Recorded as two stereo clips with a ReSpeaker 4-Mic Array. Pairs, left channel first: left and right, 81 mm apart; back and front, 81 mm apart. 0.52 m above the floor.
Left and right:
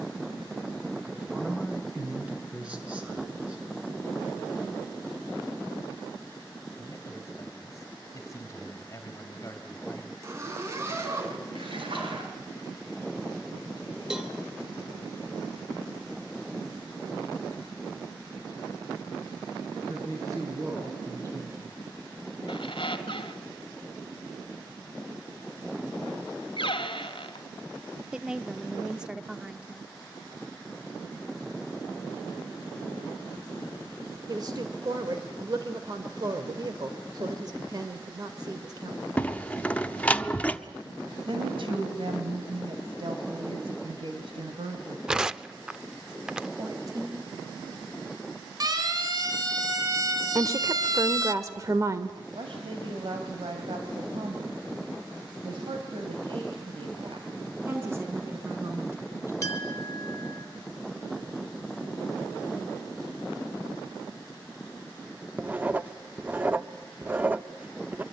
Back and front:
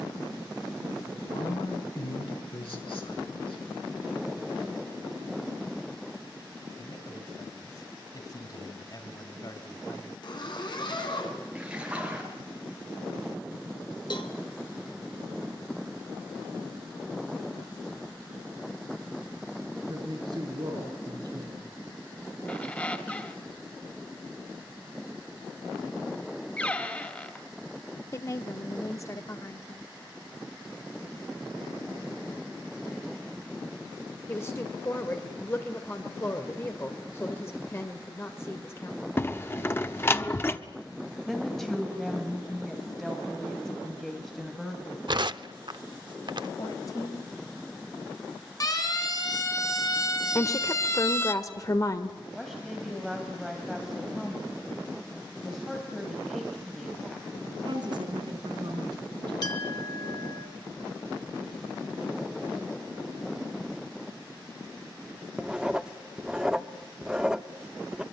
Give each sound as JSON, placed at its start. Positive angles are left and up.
{"t": 1.1, "sound": "a woman speaking", "azimuth_deg": -165, "distance_m": 6.5}
{"t": 6.8, "sound": "a man speaking", "azimuth_deg": 140, "distance_m": 3.0}
{"t": 10.2, "sound": "a zipper", "azimuth_deg": -150, "distance_m": 4.0}
{"t": 11.6, "sound": "a splash", "azimuth_deg": -75, "distance_m": 5.0}
{"t": 14.1, "sound": "a cowbell", "azimuth_deg": -175, "distance_m": 2.5}
{"t": 19.9, "sound": "a man speaking", "azimuth_deg": -40, "distance_m": 8.5}
{"t": 22.5, "sound": "a squeak", "azimuth_deg": 105, "distance_m": 1.7}
{"t": 28.1, "sound": "a woman speaking", "azimuth_deg": -165, "distance_m": 1.1}
{"t": 34.3, "sound": "a woman speaking", "azimuth_deg": -120, "distance_m": 2.0}
{"t": 39.2, "sound": "a door slam", "azimuth_deg": 145, "distance_m": 0.9}
{"t": 41.2, "sound": "a woman speaking", "azimuth_deg": -95, "distance_m": 3.0}
{"t": 45.1, "sound": "tearing paper", "azimuth_deg": -10, "distance_m": 0.6}
{"t": 46.6, "sound": "a woman speaking", "azimuth_deg": -135, "distance_m": 3.5}
{"t": 48.6, "sound": "a siren", "azimuth_deg": -135, "distance_m": 4.0}
{"t": 50.4, "sound": "a woman speaking", "azimuth_deg": -135, "distance_m": 1.6}
{"t": 52.3, "sound": "a woman speaking", "azimuth_deg": -90, "distance_m": 3.0}
{"t": 57.7, "sound": "a woman speaking", "azimuth_deg": -30, "distance_m": 6.0}
{"t": 59.4, "sound": "a clink", "azimuth_deg": 150, "distance_m": 3.0}
{"t": 65.4, "sound": "writing", "azimuth_deg": -65, "distance_m": 0.7}